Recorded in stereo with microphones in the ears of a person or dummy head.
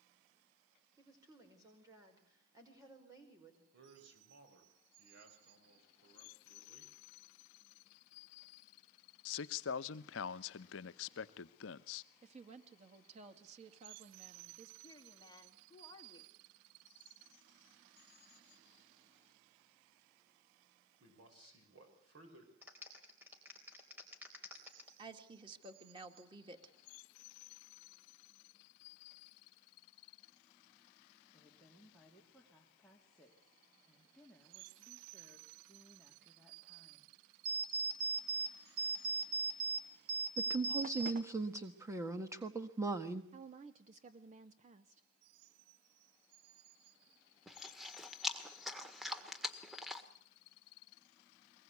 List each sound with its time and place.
1.0 s a woman speaking: 15° right (ahead or behind), 5 m
3.7 s a man speaking: 85° right, 5 m
9.2 s a man speaking: 80° left, 0.8 m
12.2 s a woman speaking: 40° right (ahead or behind), 1.9 m
14.8 s a woman speaking: 20° left (ahead or behind), 2.5 m
21.0 s a man speaking: 85° right, 6 m
22.6 s a clap: 5° right (ahead or behind), 3.5 m
25.0 s a woman speaking: 30° right (ahead or behind), 2 m
31.3 s a woman speaking: 5° left (ahead or behind), 2.5 m
37.5 s an alarm clock: 55° right (ahead or behind), 1.1 m
40.4 s a woman speaking: 15° right (ahead or behind), 1.5 m
43.3 s a woman speaking: 35° right (ahead or behind), 0.9 m
47.5 s chewing: centre (ahead or behind), 1.4 m